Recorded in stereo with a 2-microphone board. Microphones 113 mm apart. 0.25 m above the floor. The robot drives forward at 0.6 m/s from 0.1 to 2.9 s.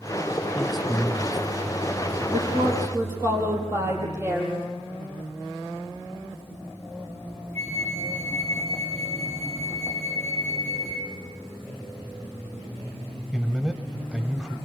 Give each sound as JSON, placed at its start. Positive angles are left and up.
{"t": 0.6, "sound": "a man speaking", "side_deg": 0, "distance_m": 1.6}
{"t": 2.3, "sound": "a woman speaking", "side_deg": -20, "distance_m": 8.5}
{"t": 7.5, "sound": "a flute", "side_deg": 15, "distance_m": 6.0}
{"t": 13.3, "sound": "a man speaking", "side_deg": -5, "distance_m": 0.9}